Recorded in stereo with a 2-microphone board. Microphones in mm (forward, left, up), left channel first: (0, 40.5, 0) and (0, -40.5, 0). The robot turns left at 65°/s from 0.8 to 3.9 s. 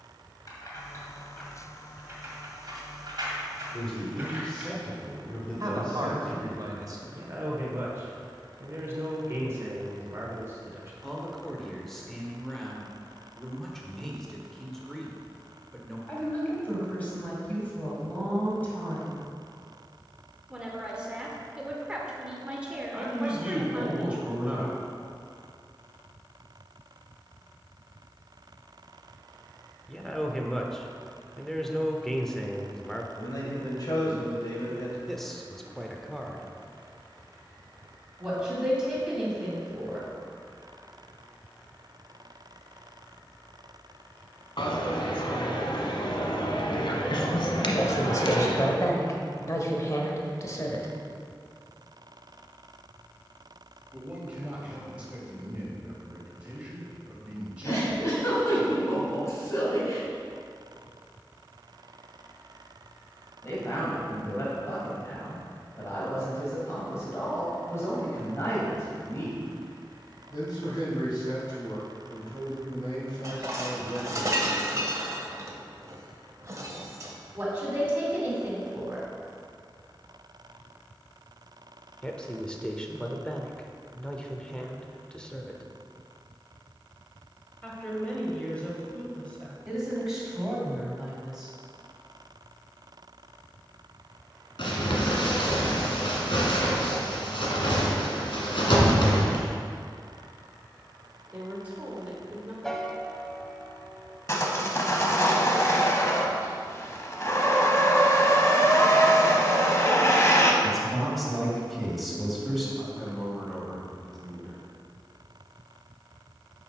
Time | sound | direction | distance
0.5 | keys jangling | 40° left (ahead or behind) | 1.9 m
3.7 | a man speaking | 5° left (ahead or behind) | 1.6 m
5.6 | a man speaking | 50° right (ahead or behind) | 1.5 m
7.1 | a man speaking | 35° right (ahead or behind) | 1.1 m
11.0 | a man speaking | 5° left (ahead or behind) | 1.3 m
16.1 | a woman speaking | 20° left (ahead or behind) | 2.5 m
20.5 | a woman speaking | 10° right (ahead or behind) | 1.2 m
22.9 | a man speaking | 15° right (ahead or behind) | 2 m
29.9 | a man speaking | 5° left (ahead or behind) | 0.8 m
33.2 | a man speaking | 50° left (ahead or behind) | 2 m
35.1 | a man speaking | 5° left (ahead or behind) | 0.8 m
38.2 | a woman speaking | 10° right (ahead or behind) | 3 m
44.6 | a dropped coin | 80° left | 0.9 m
47.7 | a woman speaking | 40° left (ahead or behind) | 1.3 m
53.9 | a man speaking | 15° right (ahead or behind) | 2.5 m
57.6 | a giggle | 40° left (ahead or behind) | 3 m
63.4 | a man speaking | 30° left (ahead or behind) | 3 m
70.3 | a man speaking | 60° left (ahead or behind) | 3 m
73.2 | dishes clattering | 40° right (ahead or behind) | 1.1 m
77.3 | a woman speaking | 15° right (ahead or behind) | 2.5 m
82.0 | a woman speaking | 10° left (ahead or behind) | 0.9 m
87.6 | a woman speaking | 15° left (ahead or behind) | 2 m
89.7 | a woman speaking | 5° right (ahead or behind) | 3 m
94.6 | crumpling | 85° left | 1.6 m
101.3 | a woman speaking | 20° right (ahead or behind) | 1.4 m
102.6 | a piano | 5° left (ahead or behind) | 0.6 m
104.3 | sawing | 35° left (ahead or behind) | 0.9 m
110.6 | a man speaking | centre (ahead or behind) | 2.5 m
112.8 | a man speaking | centre (ahead or behind) | 3 m